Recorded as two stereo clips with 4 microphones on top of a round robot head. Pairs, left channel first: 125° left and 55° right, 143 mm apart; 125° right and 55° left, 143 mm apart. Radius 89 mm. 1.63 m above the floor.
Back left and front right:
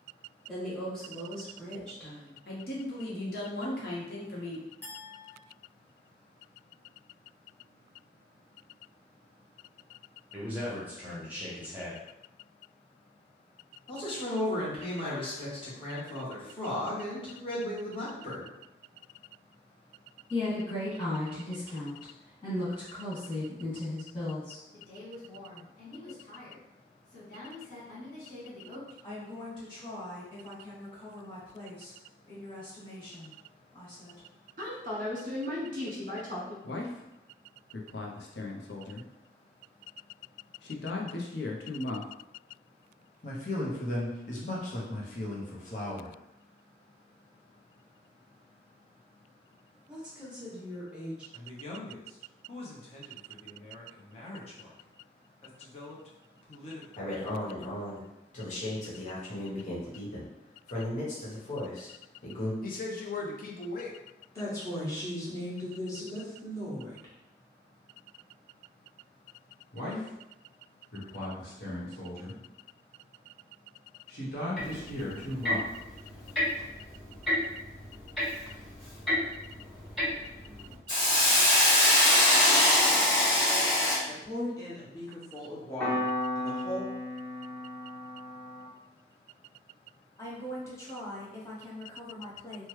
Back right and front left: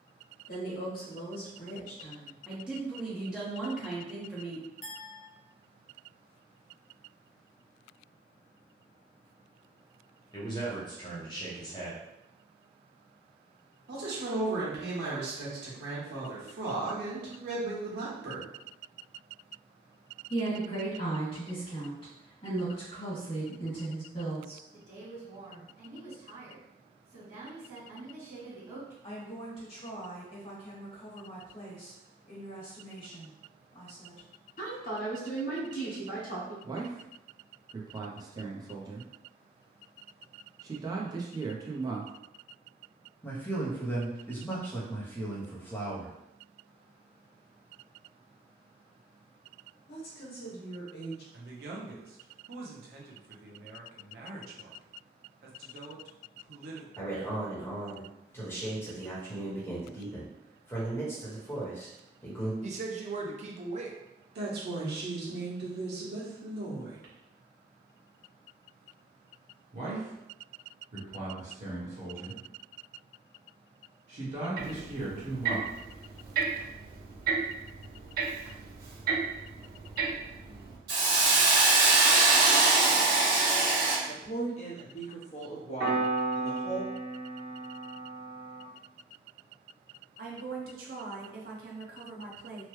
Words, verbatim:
Then the oak's lowest branch died. I did believe you'd done one kind thing for me. It was Everett's turn to shake his head. I'll just run over and pay my respects to Grandfather Frog and Redwing the Blackbird. He had a great eye to discount and looked closely into his bills. The day was warm and he was tired, so down he sat under the shade of the oak. I am going to try if I can recover my place in your estimation, I said. I thought I was doing my duty by talking. Wife, replied the staring soldier. She died this year, two months. My feeling for them is much like my feeling for Flower. Let's consider your age. And the youngest, who was intended for the American marriage life, has developed political... I read on and on, till the shades of the afternoon began to deepen. For in the midst of the forest, it gloomed... He said you were to keep awake. That's why she's named Elizabeth Nord. Wife? Replied the staring soldier. She died this year, two months. I poured in a beaker full of water in the hole. I am going to try if I can recover my plate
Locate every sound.
0.5 s a woman speaking: 150° right, 1.1 m
2.5 s a woman speaking: 140° left, 0.8 m
4.8 s a clink: 160° right, 0.8 m
10.3 s a man speaking: 125° right, 0.6 m
13.9 s a man speaking: 65° left, 1.3 m
20.3 s a woman speaking: 175° right, 1.7 m
24.7 s a woman speaking: 95° left, 1.8 m
29.0 s a woman speaking: 175° right, 1.5 m
34.6 s a woman speaking: 90° right, 1.1 m
36.6 s a man speaking: 120° left, 0.5 m
43.2 s a man speaking: 160° left, 0.7 m
49.9 s a woman speaking: 140° right, 1.0 m
51.3 s a man speaking: 75° left, 0.7 m
57.0 s a man speaking: 160° left, 1.1 m
62.6 s a man speaking: 100° left, 0.7 m
64.3 s a woman speaking: 55° left, 1.1 m
69.7 s a man speaking: 100° left, 1.2 m
74.6 s ticking: 35° left, 0.9 m
80.9 s a hiss: 85° left, 1.4 m
84.1 s a woman speaking: 170° right, 1.0 m
85.8 s a piano: 40° left, 0.8 m
90.2 s a woman speaking: 55° left, 0.5 m